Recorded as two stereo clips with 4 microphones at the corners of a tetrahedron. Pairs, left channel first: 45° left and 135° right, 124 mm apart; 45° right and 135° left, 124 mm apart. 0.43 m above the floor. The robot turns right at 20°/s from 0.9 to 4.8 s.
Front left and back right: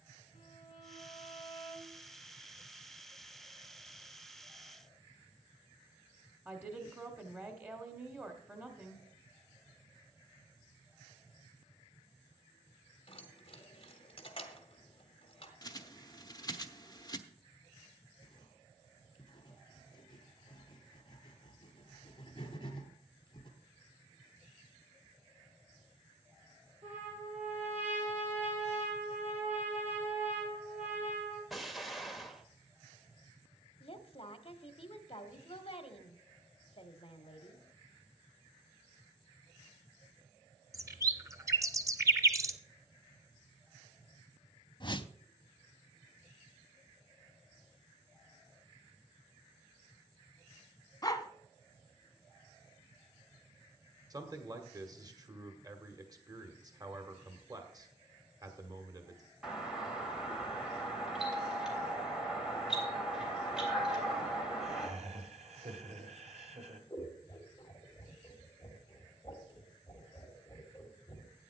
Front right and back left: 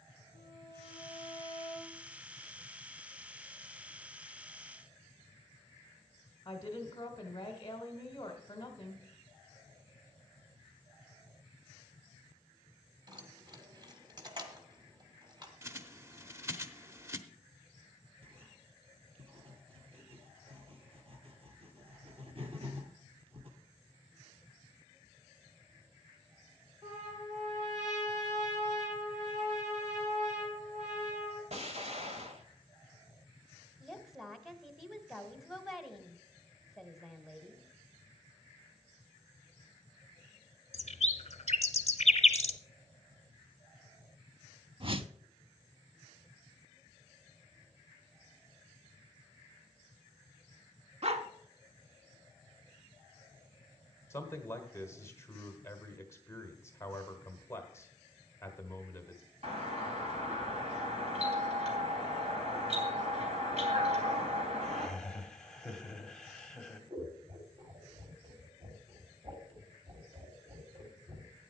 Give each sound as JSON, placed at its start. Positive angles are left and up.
{"t": 0.3, "sound": "a violin", "azimuth_deg": 95, "distance_m": 7.0}
{"t": 6.5, "sound": "a woman speaking", "azimuth_deg": -75, "distance_m": 1.1}
{"t": 13.1, "sound": "keys jangling", "azimuth_deg": 85, "distance_m": 1.6}
{"t": 15.6, "sound": "a bird", "azimuth_deg": 80, "distance_m": 0.9}
{"t": 18.2, "sound": "writing", "azimuth_deg": 95, "distance_m": 1.9}
{"t": 26.8, "sound": "a trumpet", "azimuth_deg": -140, "distance_m": 6.0}
{"t": 31.5, "sound": "an explosion", "azimuth_deg": 135, "distance_m": 1.3}
{"t": 33.8, "sound": "a woman speaking", "azimuth_deg": 45, "distance_m": 1.1}
{"t": 40.7, "sound": "a bird", "azimuth_deg": -75, "distance_m": 0.7}
{"t": 44.8, "sound": "a whoosh", "azimuth_deg": 95, "distance_m": 0.5}
{"t": 51.0, "sound": "a dog barking", "azimuth_deg": 105, "distance_m": 0.8}
{"t": 54.1, "sound": "a man speaking", "azimuth_deg": -95, "distance_m": 1.3}
{"t": 59.4, "sound": "a doorbell", "azimuth_deg": 140, "distance_m": 3.0}
{"t": 64.6, "sound": "laughter", "azimuth_deg": -130, "distance_m": 1.8}
{"t": 66.9, "sound": "scissors", "azimuth_deg": 100, "distance_m": 2.0}